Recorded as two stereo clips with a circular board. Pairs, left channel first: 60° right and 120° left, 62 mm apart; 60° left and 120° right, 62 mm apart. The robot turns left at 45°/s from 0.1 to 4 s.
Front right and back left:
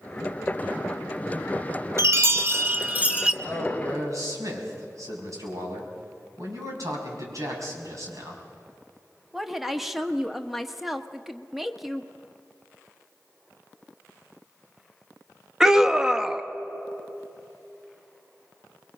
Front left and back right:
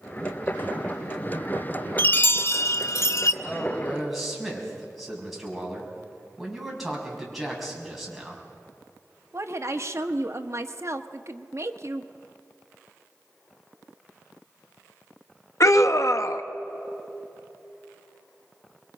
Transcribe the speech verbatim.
Uh, Smith, said Mister Waller, when you were talking to Jackson just now. What had I shown you of myself that could make you...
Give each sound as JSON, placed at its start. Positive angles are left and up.
{"t": 2.0, "sound": "a chime", "azimuth_deg": 110, "distance_m": 0.9}
{"t": 3.4, "sound": "a man speaking", "azimuth_deg": 175, "distance_m": 5.0}
{"t": 9.3, "sound": "a woman speaking", "azimuth_deg": -150, "distance_m": 1.0}
{"t": 15.6, "sound": "a scream", "azimuth_deg": 40, "distance_m": 0.9}